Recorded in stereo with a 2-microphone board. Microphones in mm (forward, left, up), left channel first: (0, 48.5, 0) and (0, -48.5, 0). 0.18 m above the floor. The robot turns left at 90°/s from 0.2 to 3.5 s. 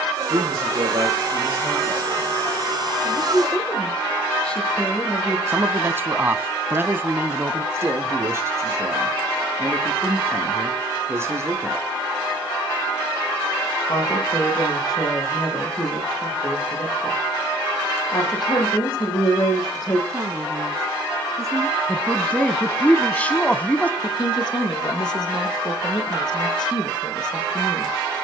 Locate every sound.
0.3 s a man speaking: 40° right, 8.5 m; by 2.5 s 115° left, 8.5 m
3.0 s a woman speaking: 50° left, 7 m; by 5.4 s 10° left, 7 m
5.5 s a man speaking: 25° right (ahead or behind), 1.0 m
7.7 s a man speaking: 30° right (ahead or behind), 3.5 m
13.9 s a woman speaking: 45° left (ahead or behind), 9 m
20.1 s a woman speaking: 35° right (ahead or behind), 1.6 m
21.9 s a woman speaking: 15° left (ahead or behind), 1.2 m
24.0 s a woman speaking: 50° left (ahead or behind), 4 m